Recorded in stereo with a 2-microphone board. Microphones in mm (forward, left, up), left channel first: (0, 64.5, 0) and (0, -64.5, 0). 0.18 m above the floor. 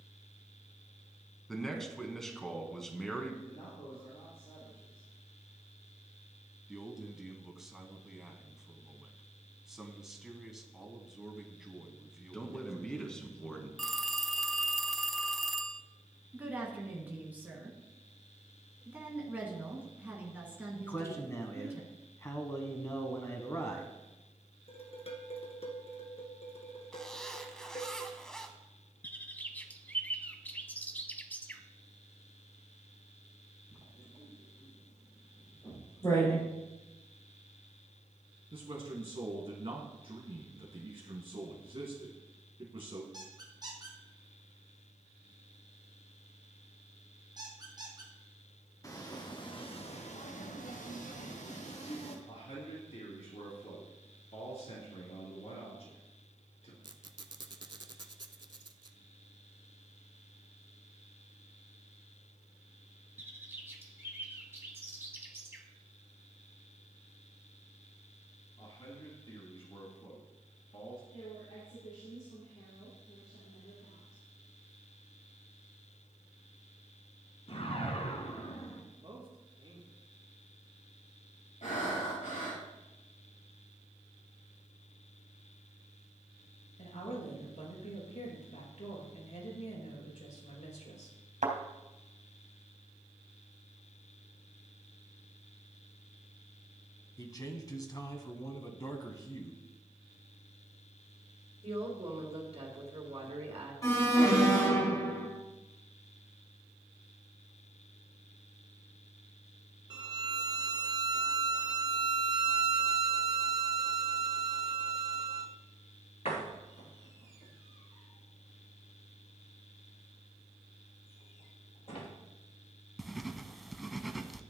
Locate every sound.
1.5 s a man speaking: 5° left (ahead or behind), 1.5 m
3.5 s a man speaking: 50° left (ahead or behind), 4 m
6.7 s a man speaking: 5° right (ahead or behind), 1.2 m
12.3 s a man speaking: 5° left (ahead or behind), 1.5 m
13.8 s a phone ringing: centre (ahead or behind), 0.7 m
16.3 s a woman speaking: 15° right (ahead or behind), 2.0 m
20.8 s a man speaking: 25° left (ahead or behind), 1.1 m
24.7 s dishes clattering: 50° left (ahead or behind), 2 m
26.9 s a zipper: 5° left (ahead or behind), 1.1 m
29.0 s a bird: 15° left (ahead or behind), 0.7 m
33.7 s writing: 25° left (ahead or behind), 5.5 m
38.5 s a man speaking: 45° right (ahead or behind), 1.6 m
43.1 s a squeak: 35° right (ahead or behind), 2.5 m
48.8 s footsteps: 25° left (ahead or behind), 3 m; by 52.2 s 55° left (ahead or behind), 3 m
52.3 s a man speaking: 60° left (ahead or behind), 3 m
56.8 s a squeak: 35° right (ahead or behind), 0.6 m
63.2 s a bird: 20° right (ahead or behind), 1.7 m
68.6 s a man speaking: 45° left (ahead or behind), 1.9 m
71.1 s a woman speaking: 70° left (ahead or behind), 4 m
77.5 s a whoosh: 50° left (ahead or behind), 1.0 m
78.9 s a man speaking: 40° right (ahead or behind), 3.5 m
81.6 s breathing: 65° left (ahead or behind), 3 m
86.8 s a woman speaking: 70° left (ahead or behind), 4.5 m
91.4 s a thud: 65° right (ahead or behind), 3.5 m
97.2 s a man speaking: 30° left (ahead or behind), 1.1 m
101.6 s a woman speaking: 55° right (ahead or behind), 3.5 m
103.8 s an alarm: 25° left (ahead or behind), 1.8 m
109.9 s a violin: 35° right (ahead or behind), 0.6 m
116.2 s a door slam: 55° left (ahead or behind), 3 m
123.0 s writing: centre (ahead or behind), 0.6 m